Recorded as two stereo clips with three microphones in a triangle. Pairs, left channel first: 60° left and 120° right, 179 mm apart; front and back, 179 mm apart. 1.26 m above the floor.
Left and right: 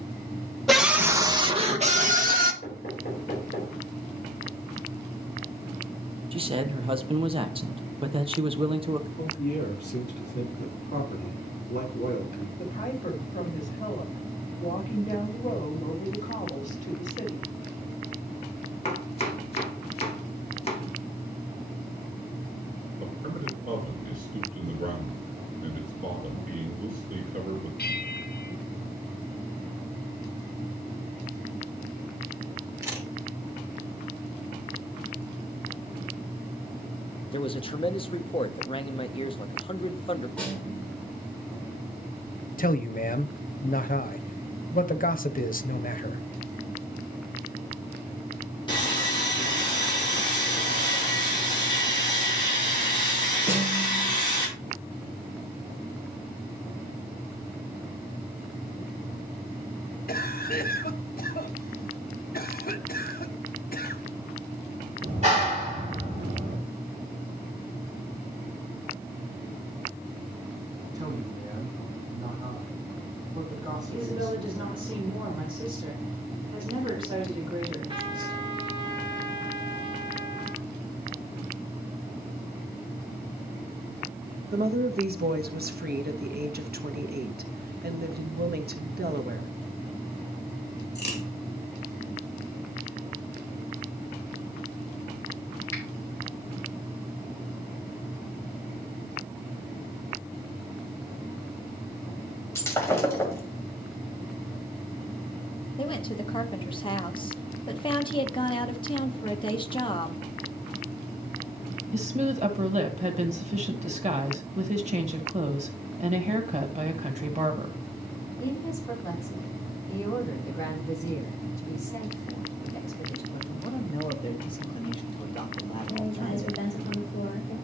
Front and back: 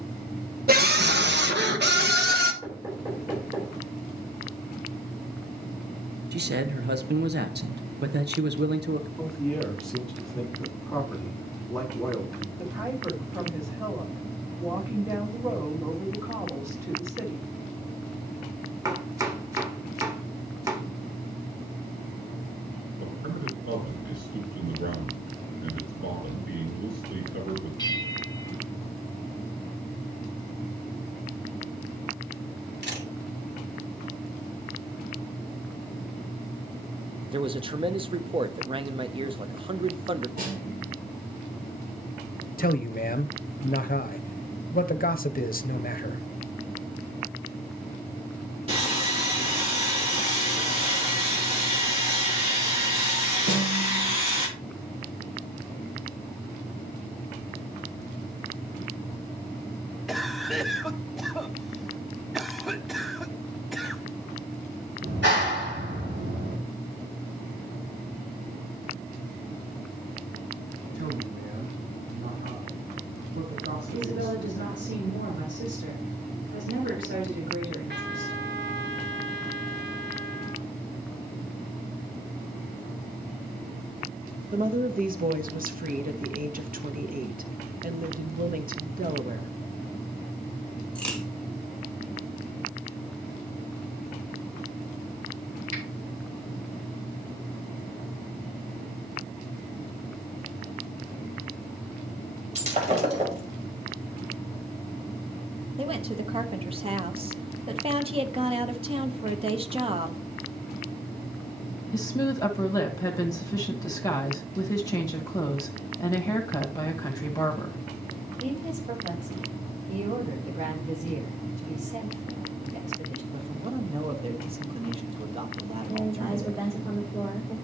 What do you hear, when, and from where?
0.7 s a scream: 150° left, 1.3 m; by 2.5 s 155° right, 1.9 m
2.6 s knocking: 105° left, 4.5 m
6.3 s a man speaking: 175° right, 0.9 m
9.2 s a man speaking: 85° left, 3 m
12.6 s a woman speaking: 105° left, 2.5 m
18.9 s chopping: 110° left, 1.9 m
23.0 s a man speaking: 155° right, 4.5 m
27.8 s a bell: 65° left, 0.7 m
32.8 s a camera shutter: 165° left, 3.5 m
37.3 s a man speaking: 115° left, 0.5 m
40.4 s a snare drum: 145° left, 4.5 m
42.6 s a man speaking: 30° left, 0.7 m
48.7 s sawing: 120° left, 5 m
53.5 s a snare drum: 165° left, 3.5 m
60.1 s a cough: 90° left, 0.9 m
65.0 s a clap: 170° right, 3 m
70.9 s a man speaking: 170° left, 4.5 m
73.9 s a woman speaking: straight behind, 3.5 m
77.9 s a trumpet: straight behind, 3.5 m
84.5 s a woman speaking: 145° right, 1.0 m
91.0 s a crack: 85° left, 2.5 m
95.7 s a finger snap: 135° left, 3 m
102.5 s breaking glass: 135° left, 2 m
105.8 s a woman speaking: 120° left, 1.0 m
111.9 s a woman speaking: 70° right, 1.3 m
118.4 s a woman speaking: 130° left, 3 m
123.3 s a man speaking: 120° left, 1.5 m
125.9 s a woman speaking: 105° left, 5 m